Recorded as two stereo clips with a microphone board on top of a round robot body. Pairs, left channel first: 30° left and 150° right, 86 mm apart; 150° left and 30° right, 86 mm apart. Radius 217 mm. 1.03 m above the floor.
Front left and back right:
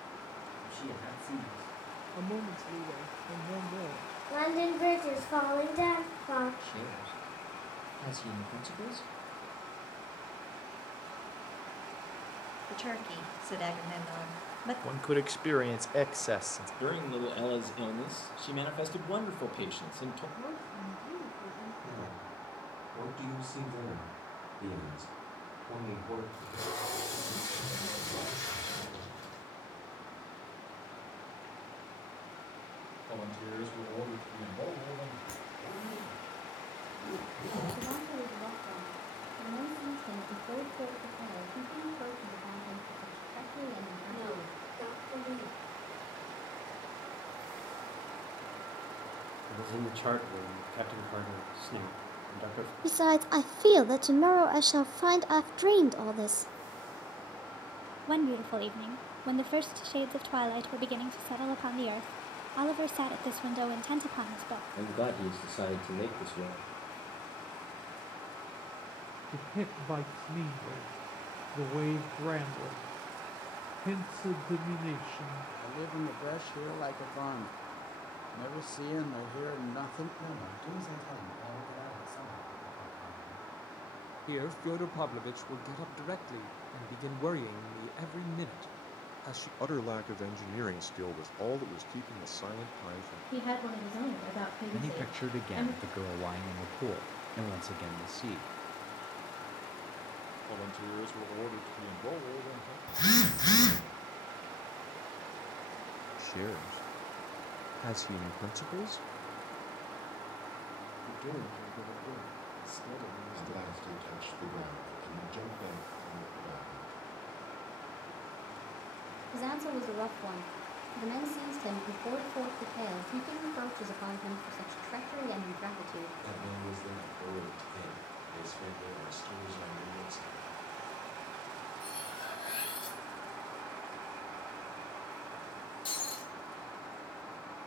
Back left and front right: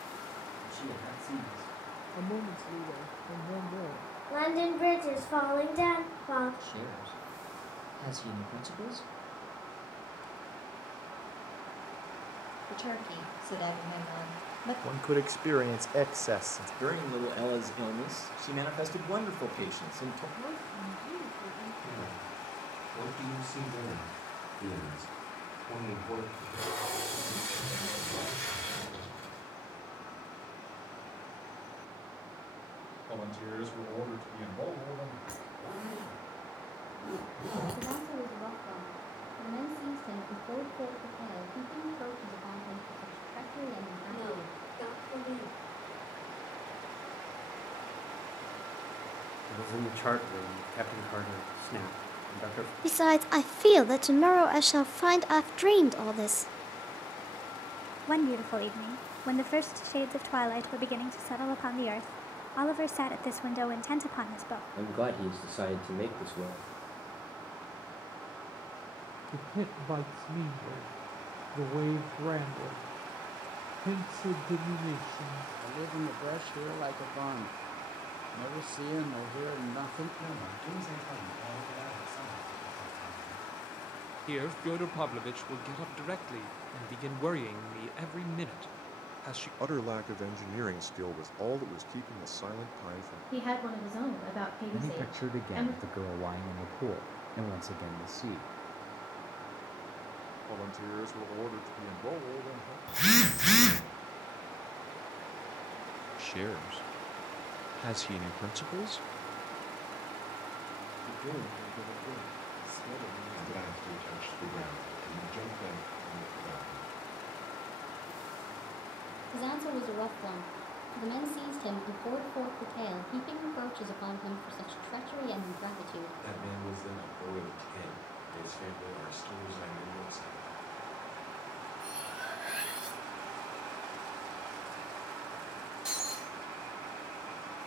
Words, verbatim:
She had seen it. A moment's leeway, and one more. London Bridge is falling down, Pop. Cheers. Has he any principles? The turkey, said Agamemnon. But one could experience excess. During little Ella's illness, she manifested wonderful patience and told her. What do you see there? He asked, pointing toward volunteers were ordered to be involved. Toronto is locked on. The main system is very close to power. Continuing close to the contents of the factory and the no, not for me. It was in the chart room. Captain Carter snapped. Doctor Besides, I feel that tomorrow I shall find I've dreamed all this. One beautiful evening, when the first shades of twilight were beginning to settle upon the earth, Oliver sat at this window intent upon his book. I'm glad he's decided to make this will. The pit bites meanly, the wave bramble, hints of diminution. I live in the brush here like a varmint, never seeing nor hearing nothing. No, no, things ain't coming. All get out of something. Here, Fyodor Pavlovich will get up directly and begin worrying me every minute. As she utter lack of engineering skill was all that was keeping the silent pine from. He had one of his own about previously. And he pictured again and the girl lying in the pool, and once again the sea. Volunteers were ordered to be enrolled and shares. Has he any principles? The good, the good. Steadily as the battery touched the ground, and he jumped out and looked back. His answer was a rough one. The men seized him and poured forth the tale, heaping reproaches upon him for such treachery and ingratitude. That man was then a bird of ten. They said there are stories on your lips.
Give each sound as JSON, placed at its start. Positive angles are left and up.
{"t": 0.6, "sound": "a man speaking", "azimuth_deg": 100, "distance_m": 1.9}
{"t": 2.1, "sound": "a woman speaking", "azimuth_deg": 165, "distance_m": 0.5}
{"t": 4.3, "sound": "singing", "azimuth_deg": 85, "distance_m": 3.5}
{"t": 6.6, "sound": "a man speaking", "azimuth_deg": 5, "distance_m": 1.9}
{"t": 12.7, "sound": "a woman speaking", "azimuth_deg": 115, "distance_m": 2.0}
{"t": 14.8, "sound": "a man speaking", "azimuth_deg": -55, "distance_m": 0.9}
{"t": 16.8, "sound": "a man speaking", "azimuth_deg": 20, "distance_m": 1.4}
{"t": 20.4, "sound": "a woman speaking", "azimuth_deg": 70, "distance_m": 1.6}
{"t": 21.8, "sound": "a man speaking", "azimuth_deg": -155, "distance_m": 4.0}
{"t": 26.3, "sound": "tape being pulled", "azimuth_deg": 80, "distance_m": 4.0}
{"t": 33.1, "sound": "a man speaking", "azimuth_deg": 60, "distance_m": 5.0}
{"t": 35.3, "sound": "a zipper", "azimuth_deg": 50, "distance_m": 1.0}
{"t": 37.8, "sound": "a woman speaking", "azimuth_deg": -105, "distance_m": 1.6}
{"t": 44.1, "sound": "a woman speaking", "azimuth_deg": 180, "distance_m": 5.5}
{"t": 49.5, "sound": "a man speaking", "azimuth_deg": -145, "distance_m": 1.5}
{"t": 52.8, "sound": "a woman speaking", "azimuth_deg": -115, "distance_m": 0.5}
{"t": 58.1, "sound": "a woman speaking", "azimuth_deg": -155, "distance_m": 0.7}
{"t": 64.8, "sound": "a man speaking", "azimuth_deg": 45, "distance_m": 1.2}
{"t": 69.3, "sound": "a man speaking", "azimuth_deg": -75, "distance_m": 0.5}
{"t": 75.5, "sound": "a man speaking", "azimuth_deg": -5, "distance_m": 0.7}
{"t": 80.2, "sound": "a man speaking", "azimuth_deg": 65, "distance_m": 2.0}
{"t": 84.3, "sound": "a man speaking", "azimuth_deg": 70, "distance_m": 0.8}
{"t": 89.6, "sound": "a man speaking", "azimuth_deg": 5, "distance_m": 0.6}
{"t": 93.3, "sound": "a woman speaking", "azimuth_deg": 65, "distance_m": 1.7}
{"t": 94.7, "sound": "a man speaking", "azimuth_deg": -55, "distance_m": 0.8}
{"t": 100.5, "sound": "a man speaking", "azimuth_deg": 20, "distance_m": 0.7}
{"t": 102.9, "sound": "a phone buzzing", "azimuth_deg": 55, "distance_m": 1.3}
{"t": 106.2, "sound": "a man speaking", "azimuth_deg": 55, "distance_m": 0.7}
{"t": 111.1, "sound": "a man speaking", "azimuth_deg": 35, "distance_m": 1.3}
{"t": 113.3, "sound": "a man speaking", "azimuth_deg": -135, "distance_m": 2.0}
{"t": 119.3, "sound": "a woman speaking", "azimuth_deg": 160, "distance_m": 2.0}
{"t": 126.2, "sound": "a man speaking", "azimuth_deg": -140, "distance_m": 4.0}
{"t": 131.8, "sound": "cutlery clinking", "azimuth_deg": 50, "distance_m": 0.6}
{"t": 135.8, "sound": "breaking glass", "azimuth_deg": 50, "distance_m": 1.3}